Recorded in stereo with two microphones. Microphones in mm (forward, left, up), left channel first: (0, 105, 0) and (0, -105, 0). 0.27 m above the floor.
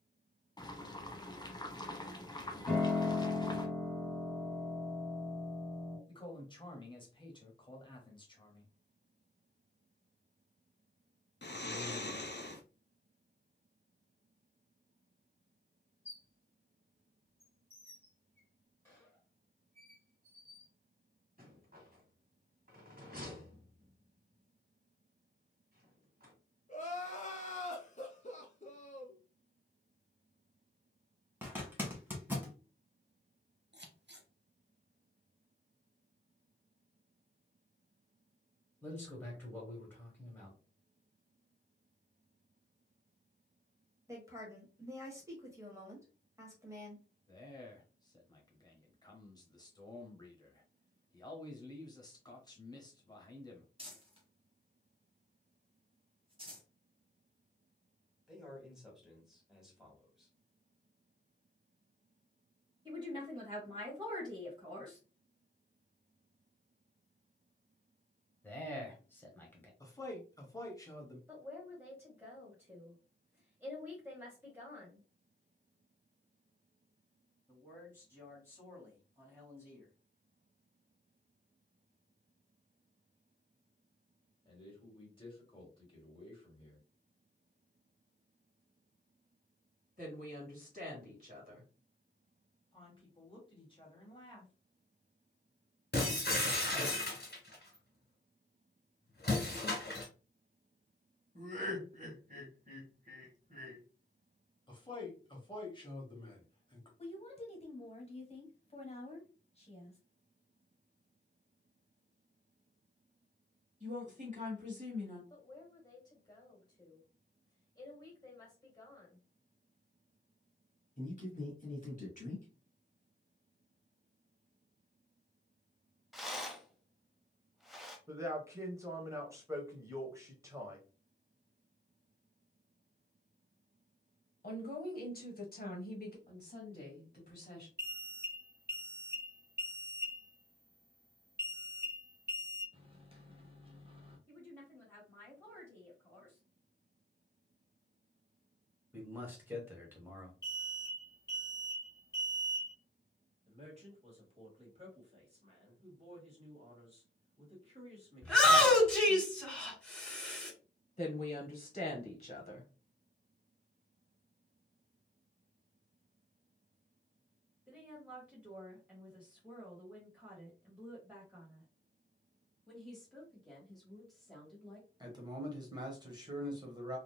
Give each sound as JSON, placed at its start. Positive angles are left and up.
{"t": 0.6, "sound": "boiling", "side_deg": 20, "distance_m": 0.6}
{"t": 2.7, "sound": "a piano", "side_deg": 0, "distance_m": 2.5}
{"t": 6.1, "sound": "a man speaking", "side_deg": 20, "distance_m": 0.9}
{"t": 11.4, "sound": "snoring", "side_deg": 55, "distance_m": 0.5}
{"t": 16.1, "sound": "a squeak", "side_deg": 10, "distance_m": 1.8}
{"t": 21.4, "sound": "a rattle", "side_deg": -45, "distance_m": 1.9}
{"t": 26.7, "sound": "crying", "side_deg": 35, "distance_m": 0.9}
{"t": 31.4, "sound": "a zipper", "side_deg": -10, "distance_m": 1.1}
{"t": 33.7, "sound": "scissors", "side_deg": -55, "distance_m": 0.7}
{"t": 38.8, "sound": "a man speaking", "side_deg": 10, "distance_m": 1.4}
{"t": 44.1, "sound": "a woman speaking", "side_deg": -15, "distance_m": 1.3}
{"t": 47.3, "sound": "a man speaking", "side_deg": 20, "distance_m": 1.0}
{"t": 53.8, "sound": "crumpling", "side_deg": -25, "distance_m": 1.3}
{"t": 58.3, "sound": "a man speaking", "side_deg": -5, "distance_m": 1.5}
{"t": 62.9, "sound": "a woman speaking", "side_deg": -20, "distance_m": 1.2}
{"t": 68.4, "sound": "a man speaking", "side_deg": 10, "distance_m": 1.1}
{"t": 69.8, "sound": "a man speaking", "side_deg": 15, "distance_m": 1.0}
{"t": 71.3, "sound": "a woman speaking", "side_deg": -10, "distance_m": 1.2}
{"t": 77.5, "sound": "a man speaking", "side_deg": -10, "distance_m": 2.0}
{"t": 84.5, "sound": "a man speaking", "side_deg": 25, "distance_m": 1.6}
{"t": 90.0, "sound": "a woman speaking", "side_deg": -40, "distance_m": 1.8}
{"t": 92.7, "sound": "a woman speaking", "side_deg": 25, "distance_m": 1.6}
{"t": 95.9, "sound": "breaking glass", "side_deg": 50, "distance_m": 1.6}
{"t": 101.3, "sound": "laughter", "side_deg": -35, "distance_m": 1.3}
{"t": 104.7, "sound": "a man speaking", "side_deg": 25, "distance_m": 1.2}
{"t": 107.0, "sound": "a woman speaking", "side_deg": 30, "distance_m": 1.2}
{"t": 113.8, "sound": "a woman speaking", "side_deg": -35, "distance_m": 1.7}
{"t": 115.3, "sound": "a woman speaking", "side_deg": 20, "distance_m": 1.5}
{"t": 121.0, "sound": "a man speaking", "side_deg": 35, "distance_m": 1.9}
{"t": 126.1, "sound": "a rattle", "side_deg": 0, "distance_m": 0.7}
{"t": 128.1, "sound": "a man speaking", "side_deg": -15, "distance_m": 0.9}
{"t": 134.4, "sound": "a woman speaking", "side_deg": 45, "distance_m": 1.2}
{"t": 136.3, "sound": "a woman speaking", "side_deg": 35, "distance_m": 1.7}
{"t": 137.8, "sound": "an alarm", "side_deg": -55, "distance_m": 1.0}
{"t": 142.7, "sound": "a microwave", "side_deg": -25, "distance_m": 0.8}
{"t": 144.3, "sound": "a woman speaking", "side_deg": 10, "distance_m": 1.1}
{"t": 148.9, "sound": "a man speaking", "side_deg": -10, "distance_m": 1.1}
{"t": 150.4, "sound": "an alarm", "side_deg": -20, "distance_m": 1.8}
{"t": 153.5, "sound": "a man speaking", "side_deg": -30, "distance_m": 1.6}
{"t": 158.2, "sound": "a shout", "side_deg": 5, "distance_m": 2.5}
{"t": 161.0, "sound": "a woman speaking", "side_deg": 30, "distance_m": 1.2}
{"t": 167.7, "sound": "a woman speaking", "side_deg": -5, "distance_m": 1.4}
{"t": 172.7, "sound": "a woman speaking", "side_deg": 0, "distance_m": 1.7}
{"t": 175.0, "sound": "a man speaking", "side_deg": -20, "distance_m": 1.0}